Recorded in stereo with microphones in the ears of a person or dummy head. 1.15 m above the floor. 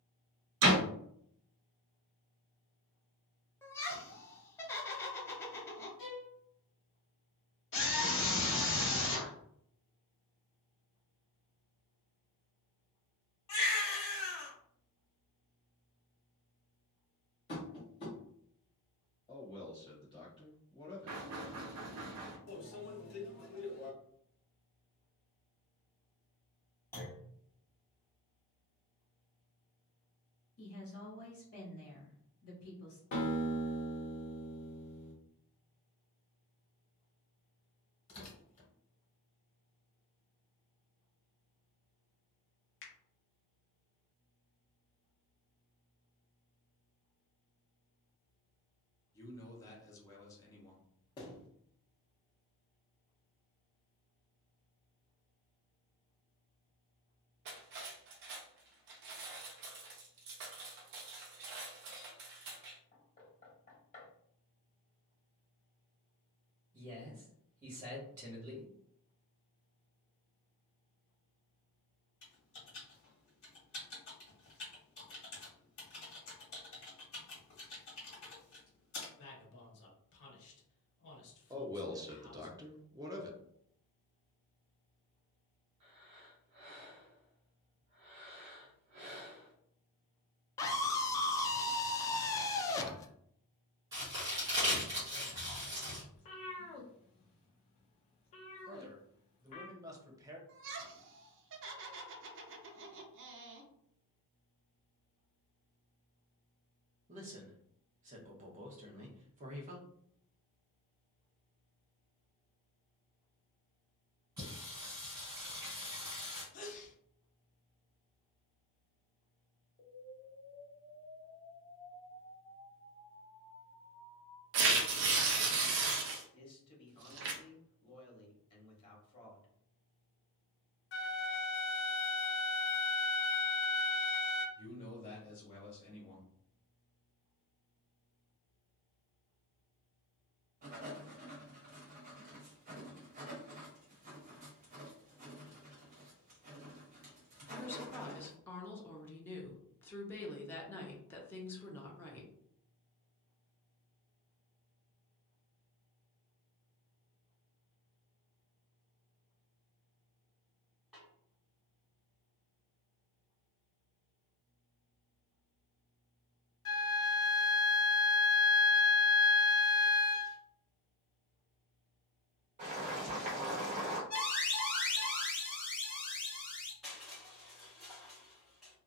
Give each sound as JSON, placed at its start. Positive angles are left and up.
{"t": 0.6, "sound": "a door slam", "side_deg": -70, "distance_m": 0.9}
{"t": 3.6, "sound": "laughter", "side_deg": 15, "distance_m": 0.8}
{"t": 6.0, "sound": "a violin", "side_deg": 65, "distance_m": 1.5}
{"t": 7.7, "sound": "a scream", "side_deg": 60, "distance_m": 1.4}
{"t": 13.5, "sound": "a baby crying", "side_deg": 85, "distance_m": 1.4}
{"t": 17.5, "sound": "tapping", "side_deg": 25, "distance_m": 1.1}
{"t": 19.3, "sound": "a man speaking", "side_deg": 25, "distance_m": 1.2}
{"t": 21.1, "sound": "knocking", "side_deg": -75, "distance_m": 0.6}
{"t": 22.5, "sound": "a microwave", "side_deg": 65, "distance_m": 1.6}
{"t": 26.9, "sound": "a clunk", "side_deg": 10, "distance_m": 1.3}
{"t": 30.6, "sound": "a woman speaking", "side_deg": 65, "distance_m": 1.5}
{"t": 33.1, "sound": "a guitar", "side_deg": 40, "distance_m": 1.3}
{"t": 38.1, "sound": "tearing paper", "side_deg": 30, "distance_m": 1.5}
{"t": 42.8, "sound": "a finger snap", "side_deg": 60, "distance_m": 0.8}
{"t": 49.1, "sound": "a man speaking", "side_deg": 20, "distance_m": 0.7}
{"t": 51.2, "sound": "a thud", "side_deg": 20, "distance_m": 0.7}
{"t": 57.5, "sound": "cutlery clinking", "side_deg": -55, "distance_m": 0.7}
{"t": 62.9, "sound": "knocking", "side_deg": 40, "distance_m": 1.3}
{"t": 66.7, "sound": "a man speaking", "side_deg": -15, "distance_m": 1.4}
{"t": 72.2, "sound": "typing on a keyboard", "side_deg": 70, "distance_m": 1.6}
{"t": 79.2, "sound": "a man speaking", "side_deg": 60, "distance_m": 1.2}
{"t": 81.5, "sound": "a man speaking", "side_deg": -15, "distance_m": 0.6}
{"t": 85.8, "sound": "breathing", "side_deg": -50, "distance_m": 1.3}
{"t": 90.6, "sound": "a scream", "side_deg": 20, "distance_m": 0.5}
{"t": 93.9, "sound": "a crack", "side_deg": -20, "distance_m": 0.8}
{"t": 96.1, "sound": "a cat meowing", "side_deg": 30, "distance_m": 0.5}
{"t": 98.7, "sound": "a man speaking", "side_deg": -15, "distance_m": 0.7}
{"t": 100.5, "sound": "laughter", "side_deg": -60, "distance_m": 0.6}
{"t": 107.1, "sound": "a man speaking", "side_deg": -35, "distance_m": 0.8}
{"t": 114.4, "sound": "singing", "side_deg": -15, "distance_m": 1.8}
{"t": 116.5, "sound": "a sneeze", "side_deg": 40, "distance_m": 0.8}
{"t": 119.8, "sound": "an explosion", "side_deg": 45, "distance_m": 0.8}
{"t": 124.5, "sound": "tearing paper", "side_deg": -55, "distance_m": 0.5}
{"t": 126.3, "sound": "a man speaking", "side_deg": 30, "distance_m": 1.2}
{"t": 130.9, "sound": "a flute", "side_deg": 55, "distance_m": 0.5}
{"t": 134.6, "sound": "a man speaking", "side_deg": 35, "distance_m": 1.3}
{"t": 140.6, "sound": "writing", "side_deg": -40, "distance_m": 1.2}
{"t": 147.5, "sound": "a woman speaking", "side_deg": 15, "distance_m": 0.7}
{"t": 160.9, "sound": "a snare drum", "side_deg": 0, "distance_m": 1.3}
{"t": 166.7, "sound": "a flute", "side_deg": 25, "distance_m": 0.6}
{"t": 172.6, "sound": "boiling", "side_deg": -30, "distance_m": 1.1}
{"t": 174.1, "sound": "an alarm", "side_deg": 10, "distance_m": 1.1}
{"t": 176.8, "sound": "crushing", "side_deg": 0, "distance_m": 0.9}